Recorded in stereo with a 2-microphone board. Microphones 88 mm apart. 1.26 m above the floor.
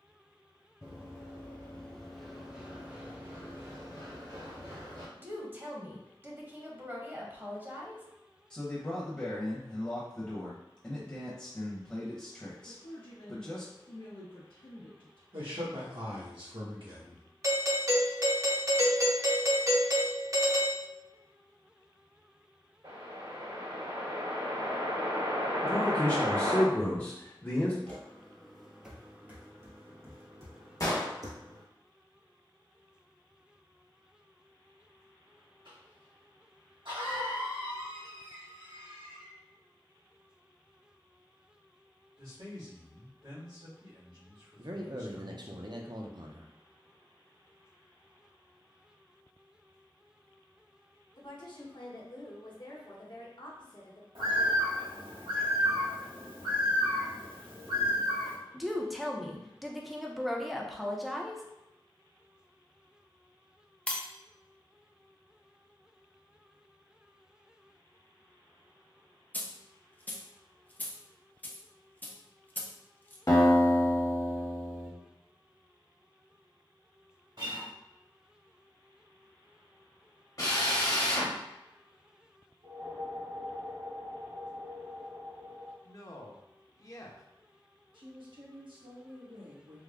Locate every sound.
0.8 s running footsteps: 35° left (ahead or behind), 1.6 m; by 5.1 s 60° right (ahead or behind), 2.5 m
5.2 s a woman speaking: 25° right (ahead or behind), 0.7 m
8.5 s a man speaking: 15° left (ahead or behind), 0.9 m
12.7 s a woman speaking: 80° left, 0.7 m
15.3 s a man speaking: 85° right, 1.2 m
17.4 s a doorbell: 40° right (ahead or behind), 0.6 m
22.8 s a whoosh: 80° right, 2.0 m
25.6 s a man speaking: 20° left (ahead or behind), 0.8 m
27.8 s footsteps: 20° left (ahead or behind), 1.3 m; by 31.6 s 60° right (ahead or behind), 2.5 m
30.8 s an explosion: 45° left (ahead or behind), 1.2 m
35.6 s a cough: 70° right (ahead or behind), 1.7 m
42.2 s a man speaking: 70° right (ahead or behind), 1.7 m
44.6 s a man speaking: 55° right (ahead or behind), 0.5 m
51.2 s a woman speaking: 60° left (ahead or behind), 1.0 m
54.1 s a bird: 75° right (ahead or behind), 1.6 m
58.5 s a woman speaking: centre (ahead or behind), 0.6 m
63.9 s breaking glass: 10° left (ahead or behind), 0.6 m
69.3 s a dropped coin: 20° left (ahead or behind), 0.5 m
73.3 s a guitar: 40° left (ahead or behind), 1.0 m
77.4 s a guitar: 65° right (ahead or behind), 1.4 m
80.4 s a drill: 45° left (ahead or behind), 1.1 m
82.6 s a whoosh: 65° right (ahead or behind), 1.6 m
85.8 s a man speaking: 40° left (ahead or behind), 0.7 m
87.9 s a woman speaking: 65° right (ahead or behind), 1.2 m